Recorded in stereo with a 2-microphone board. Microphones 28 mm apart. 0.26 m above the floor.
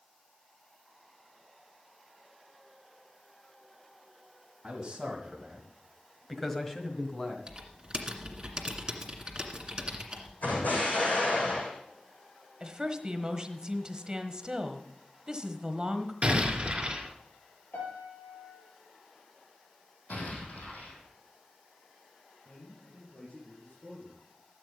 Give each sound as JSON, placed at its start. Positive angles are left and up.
{"t": 4.6, "sound": "a man speaking", "side_deg": -15, "distance_m": 2.0}
{"t": 7.5, "sound": "typing on a keyboard", "side_deg": -30, "distance_m": 2.0}
{"t": 10.4, "sound": "an explosion", "side_deg": 85, "distance_m": 6.0}
{"t": 12.6, "sound": "a woman speaking", "side_deg": -30, "distance_m": 1.1}
{"t": 16.2, "sound": "an explosion", "side_deg": -40, "distance_m": 2.0}
{"t": 17.7, "sound": "a piano", "side_deg": 75, "distance_m": 4.0}
{"t": 20.1, "sound": "an explosion", "side_deg": 80, "distance_m": 3.5}
{"t": 22.4, "sound": "a man speaking", "side_deg": 55, "distance_m": 5.0}